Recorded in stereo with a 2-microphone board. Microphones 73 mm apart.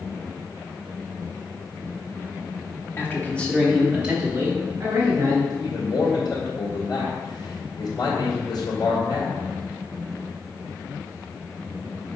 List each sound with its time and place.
3.0 s a man speaking: 30° left (ahead or behind), 1.3 m; by 5.3 s 35° right (ahead or behind), 2.5 m
5.5 s a man speaking: 55° left (ahead or behind), 2 m